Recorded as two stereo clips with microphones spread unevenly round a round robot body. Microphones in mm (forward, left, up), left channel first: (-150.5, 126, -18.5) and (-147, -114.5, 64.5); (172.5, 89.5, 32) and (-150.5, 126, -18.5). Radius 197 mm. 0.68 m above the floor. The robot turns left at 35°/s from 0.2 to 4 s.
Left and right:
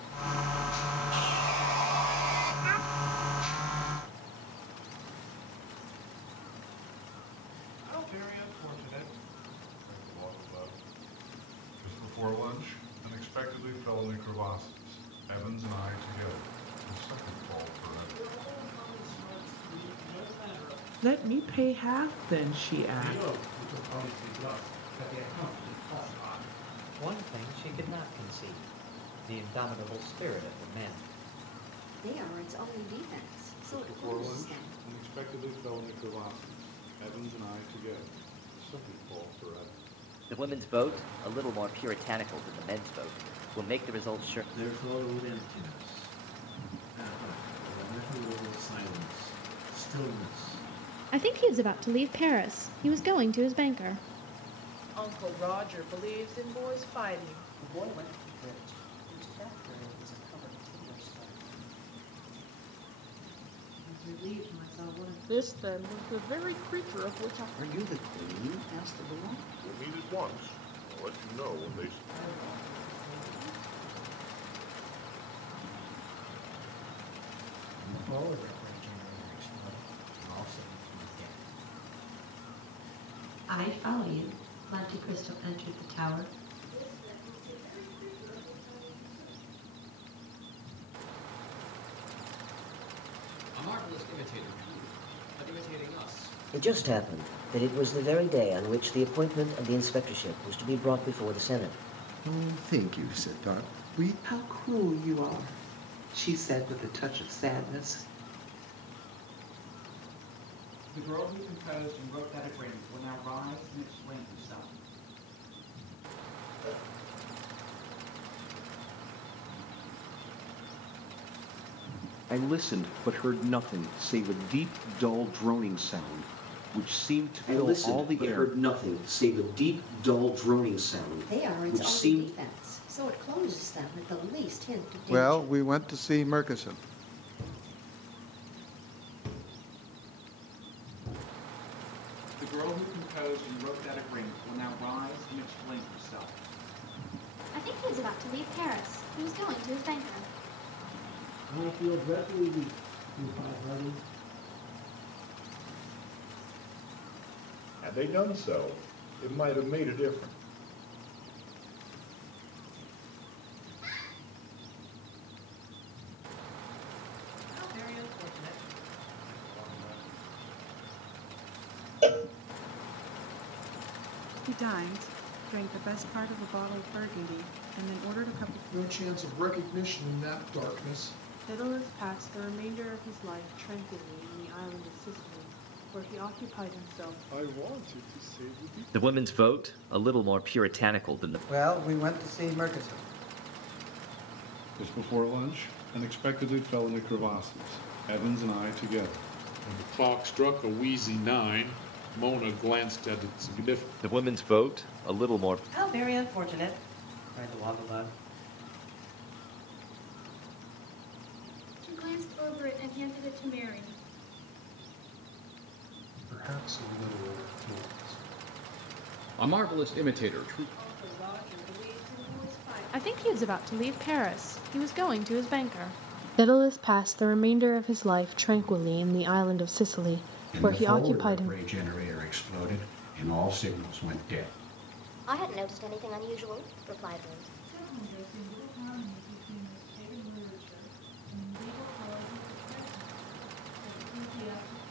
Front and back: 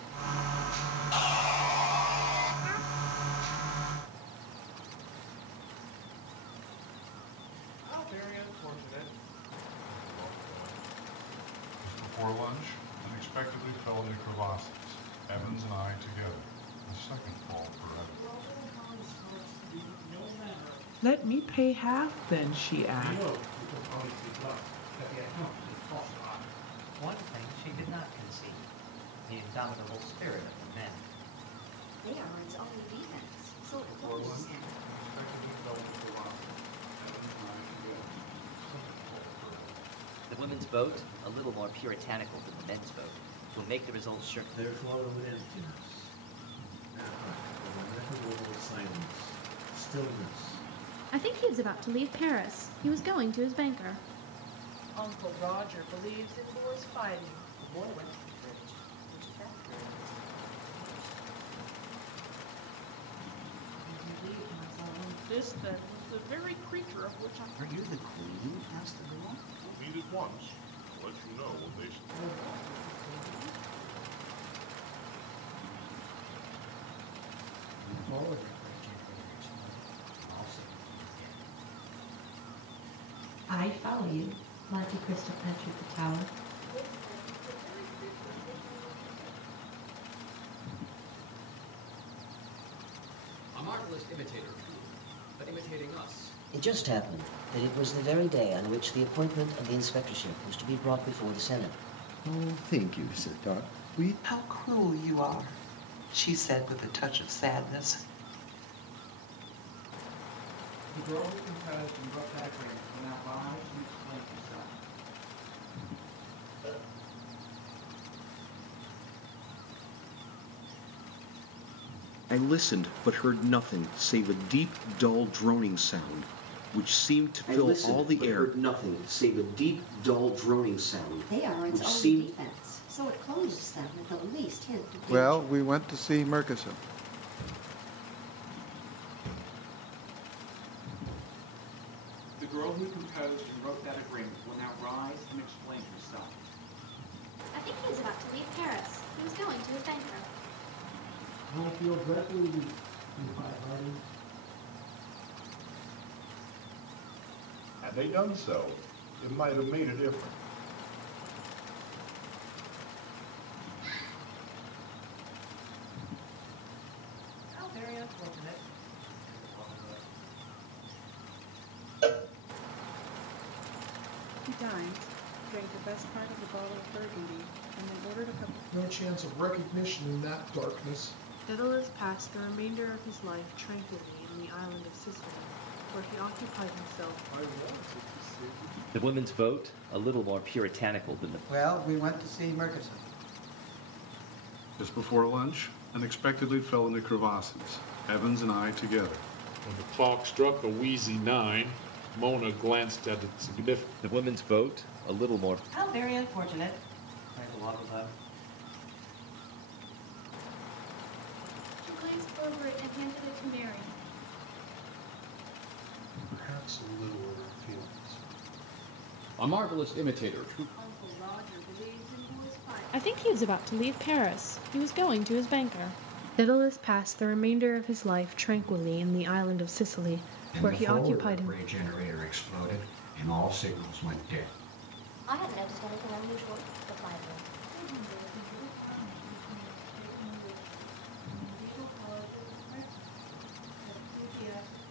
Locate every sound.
1.1 s sawing: 25° right, 1.8 m; by 2.5 s 75° right, 1.8 m
2.6 s a child speaking: 100° right, 0.8 m; by 2.9 s 110° right, 0.8 m
7.8 s a man speaking: 75° right, 3.5 m
11.8 s a man speaking: 50° right, 3 m
18.1 s a man speaking: 150° right, 7 m
21.0 s a woman speaking: 45° right, 0.8 m
23.0 s a man speaking: 135° right, 9 m
27.0 s a man speaking: 160° right, 4 m
32.0 s a woman speaking: 145° right, 2.5 m
33.7 s a man speaking: 160° right, 3 m
40.3 s a man speaking: 175° left, 1.4 m
44.5 s a man speaking: 125° right, 6 m
51.1 s a woman speaking: 165° right, 0.6 m
55.0 s a woman speaking: straight behind, 3.5 m
57.6 s a man speaking: 170° left, 4 m
63.8 s a woman speaking: 150° right, 5.5 m
65.3 s a woman speaking: 175° right, 0.9 m
67.6 s a man speaking: 155° right, 2.5 m
69.5 s a man speaking: 175° right, 2.5 m
72.1 s a man speaking: 115° right, 9 m
77.8 s a man speaking: 125° right, 3.5 m
83.5 s a woman speaking: 115° right, 4 m
86.7 s a woman speaking: 150° right, 10 m
93.5 s a man speaking: 135° right, 6.5 m
96.5 s a man speaking: 175° right, 2.5 m
102.2 s a man speaking: 70° right, 0.8 m
104.2 s a woman speaking: 20° right, 1.7 m
110.9 s a woman speaking: 115° right, 6.5 m
116.6 s a cowbell: 115° right, 5.5 m
122.3 s a man speaking: 25° left, 0.7 m
127.5 s a man speaking: 125° right, 8.5 m
131.3 s a woman speaking: 140° right, 5 m
135.1 s a man speaking: 115° left, 0.5 m
137.4 s a thud: 160° right, 7 m
142.4 s a woman speaking: 150° right, 8.5 m
147.5 s a woman speaking: 165° right, 5.5 m
151.5 s a man speaking: 140° right, 7.5 m
157.8 s a man speaking: 145° left, 3 m
163.8 s a bird: 170° right, 4.5 m
167.5 s a man speaking: 140° right, 8 m
172.0 s a cowbell: 160° right, 1.3 m
174.5 s a woman speaking: 130° right, 1.0 m
178.7 s a woman speaking: 135° right, 7.5 m
181.5 s a woman speaking: 20° left, 1.3 m
187.3 s a man speaking: 155° right, 1.7 m
188.9 s a man speaking: 125° right, 0.8 m
191.5 s a man speaking: 170° right, 4 m
194.8 s a man speaking: 15° right, 1.0 m
199.7 s a man speaking: 115° left, 1.9 m
204.0 s a man speaking: 155° left, 0.6 m
205.7 s a man speaking: 145° right, 4 m
211.8 s a woman speaking: 125° left, 3.5 m
216.3 s a man speaking: 165° right, 4 m
219.4 s a man speaking: 130° right, 1.1 m
220.8 s a woman speaking: 140° right, 5 m
222.9 s a woman speaking: 55° left, 0.5 m
226.4 s a woman speaking: straight behind, 0.5 m
230.5 s a man speaking: 140° right, 7 m
235.3 s a woman speaking: straight behind, 2.5 m
237.7 s a woman speaking: 145° right, 6 m